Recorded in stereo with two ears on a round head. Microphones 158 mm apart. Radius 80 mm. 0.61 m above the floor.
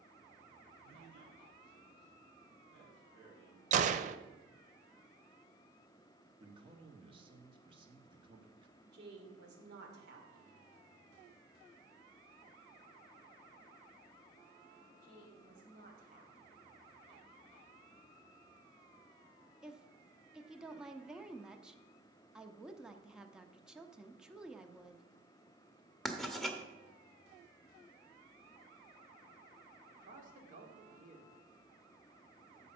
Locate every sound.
0.8 s a man speaking: 65° right (ahead or behind), 5.5 m
3.7 s a gunshot: 45° right (ahead or behind), 0.6 m
6.4 s a man speaking: 30° right (ahead or behind), 1.3 m
8.8 s a woman speaking: 65° right (ahead or behind), 2.5 m
14.9 s a woman speaking: 50° right (ahead or behind), 3 m
19.6 s a woman speaking: 5° right (ahead or behind), 0.7 m
26.1 s writing: centre (ahead or behind), 1.0 m
29.9 s a man speaking: 45° right (ahead or behind), 1.7 m